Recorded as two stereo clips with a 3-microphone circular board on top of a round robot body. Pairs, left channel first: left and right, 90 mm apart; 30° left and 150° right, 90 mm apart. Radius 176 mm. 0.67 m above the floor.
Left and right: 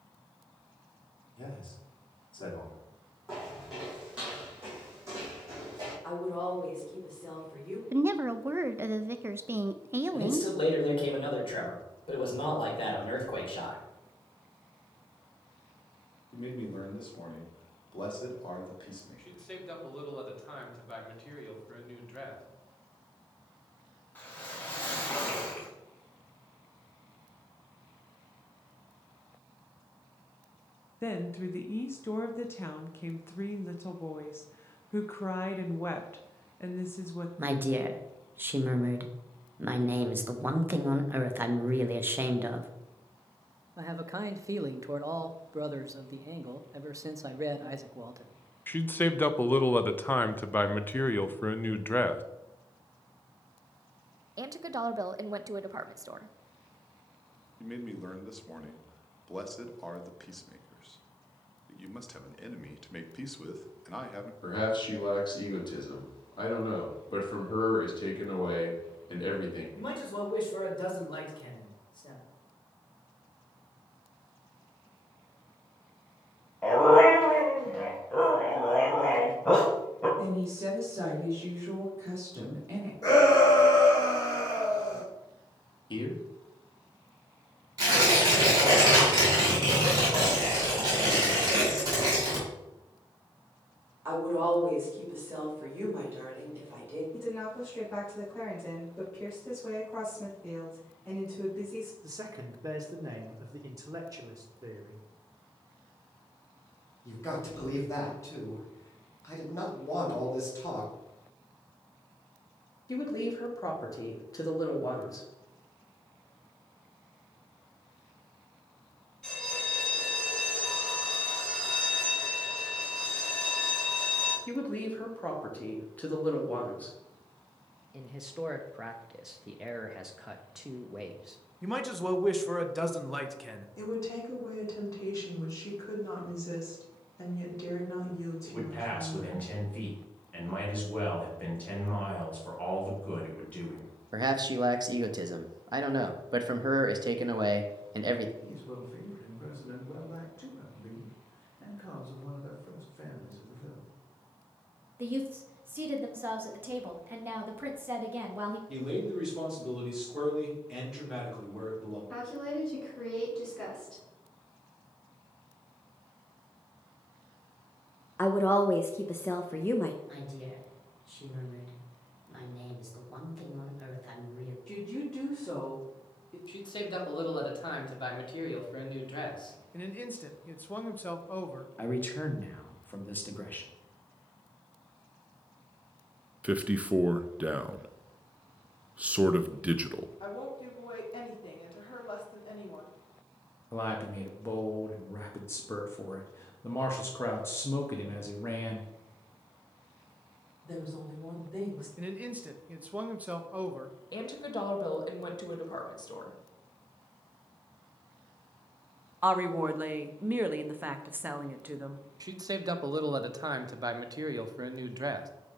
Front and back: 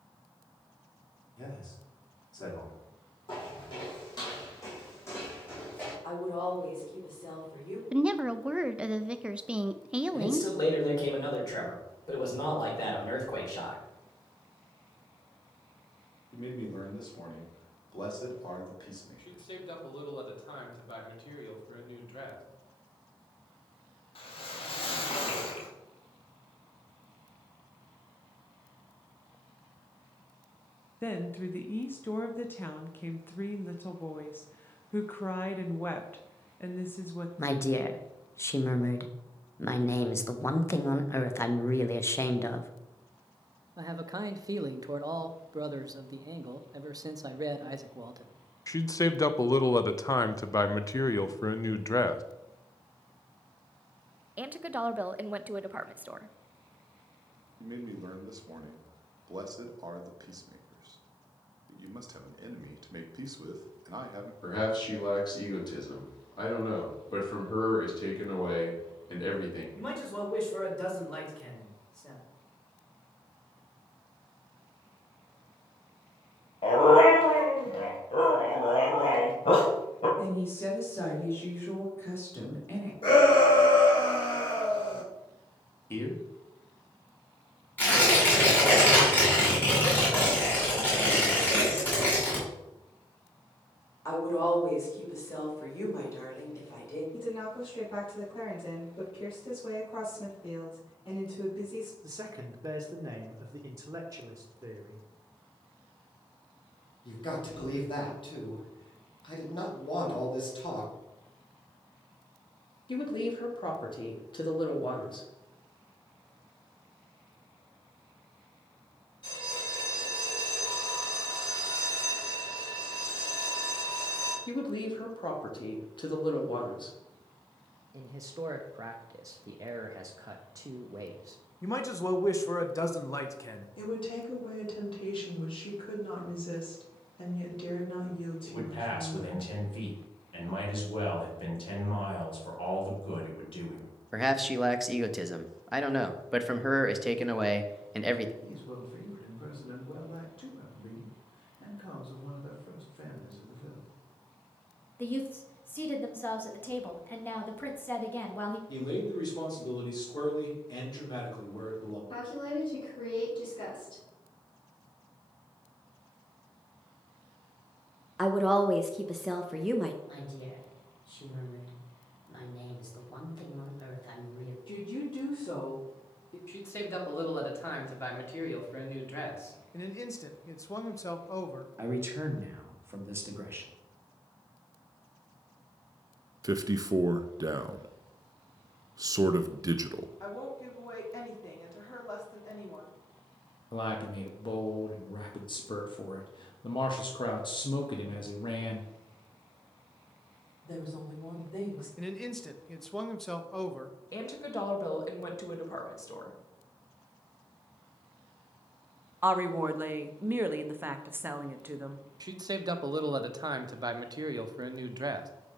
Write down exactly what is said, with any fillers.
Yes. Say on. I would always keep a cell for you. But never a word of the Vickers being ailing. An instant later, there came another tremor, but it was not like that of an earthquake shock. You made me learn this morning, blessed are the peacemakers. She'd saved up a little at a time to buy material for a new draft. Then through the east door of the town came three little boys, who cried and wept, and this is what... My dear, she murmured, my name is the one thing on earth I'm really ashamed of. I have a kind feeling toward all brothers of the angle ever since I read Isaac Walton. She'd saved up a little at a time to buy material for a new draft. Anne took a dollar bill and went to a department store. You made me learn this morning, blessed are the peacemakers. You must have an enemy to make peace with, and I haven't. Perhaps she lacks egotism. I don't know, but from her is taken away, and everything. You might as well wish for a dozen light cannon, Sam. Then he set aside his usual custom and here. I would always keep a cell for you, my darling, if I did. He did not go straight back to the Clarendon, but pierced his way across Smithfield and into a busy... The second bears the name of the intellectualist theory. You've got to believe that, too. I did not want all this talk. He would leave her property to the little ones. He would leave her property to the little ones. In historic practice, the error has cut two ways. You might as well wish for a dozen light cannon. It would take away a temptation which she could not resist, and yet dared not yield to. It would pass within ten feet, and might as well have been ten miles for all the good it would do him. Perhaps she lacks egotism. I don't know, but from her is taken away, and everything. He's well favored and President well liked too, I believe, and comes of one of the first families of the village. The youths seated themselves at the table, and now the prince said again while he... He laid the responsibility squarely and dramatically where it belonged. Calculated to create disgust. I would always keep a cell for you, my... My dear, she murmured, my name is the one thing on earth I'm really... Should you do so? She'd saved up a little at a time to buy material for a new dress. In an instant, he had swung himself over. I return now from this digression. fifty-four down. Sort of digital. I won't give away anything, and to her less than anyone. Lapping made a bold and rapid spurt for it. The marshal's crowd smoked at him as he ran. There was only one thing. In an instant, he had swung himself over. Anne took a dollar bill and went to a department store. Our reward lay merely in the fact of selling it to them. She'd saved up a little at a time to buy material for a new dress.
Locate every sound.
1.4 s a man speaking: 70° left, 2 m
3.3 s footsteps: 5° left, 2.5 m; by 5.9 s 45° right, 3 m
6.0 s a woman speaking: 10° left, 3.5 m
7.9 s a woman speaking: 85° right, 0.5 m
10.1 s a man speaking: 75° left, 2.5 m
16.3 s a man speaking: 65° left, 2 m
19.2 s a man speaking: 5° left, 1.8 m
24.1 s a whoosh: 20° left, 1.0 m
31.0 s a woman speaking: 65° left, 0.7 m
37.4 s a woman speaking: 25° right, 0.8 m
43.8 s a man speaking: 130° right, 0.7 m
48.7 s a man speaking: 35° left, 0.6 m
54.4 s a woman speaking: 85° right, 0.5 m
57.6 s a man speaking: 175° left, 1.0 m
64.4 s a man speaking: 65° left, 1.9 m
69.8 s a man speaking: 95° left, 1.8 m
76.6 s a dog barking: 10° left, 1.1 m
80.2 s a woman speaking: 30° right, 2 m
83.0 s a shout: 40° left, 3 m
85.9 s a man speaking: 85° left, 1.4 m
87.8 s tearing paper: 40° right, 2.5 m
94.0 s a woman speaking: 25° right, 3 m
97.1 s a woman speaking: 5° left, 2.5 m
102.0 s a man speaking: 115° right, 1.1 m
107.0 s a man speaking: 35° left, 2.5 m
112.9 s a woman speaking: 45° left, 1.7 m
119.2 s a bell: 10° left, 2 m
124.5 s a woman speaking: 20° left, 1.5 m
127.9 s a man speaking: 175° right, 0.7 m
131.6 s a man speaking: straight ahead, 1.0 m
133.8 s a woman speaking: 35° left, 2.5 m
138.4 s a man speaking: 15° left, 2.5 m
144.1 s a man speaking: 65° right, 0.8 m
148.4 s a man speaking: 30° left, 2.5 m
155.0 s a woman speaking: 30° right, 1.4 m
158.7 s a man speaking: 10° right, 2.5 m
162.1 s a woman speaking: 5° left, 2 m
168.2 s a woman speaking: 120° left, 0.8 m
170.1 s a woman speaking: straight ahead, 3 m
174.7 s a woman speaking: 10° left, 1.7 m
176.5 s a man speaking: 90° left, 1.7 m
179.7 s a man speaking: 35° left, 0.9 m
181.8 s a man speaking: 155° left, 1.2 m
186.4 s a man speaking: 160° right, 0.6 m
190.2 s a woman speaking: 85° left, 1.7 m
193.7 s a man speaking: 30° left, 1.0 m
200.6 s a woman speaking: 10° left, 3.5 m
202.0 s a man speaking: 50° right, 0.9 m
204.1 s a woman speaking: 75° left, 1.4 m
209.2 s a woman speaking: 125° right, 0.8 m
212.2 s a man speaking: 120° right, 0.7 m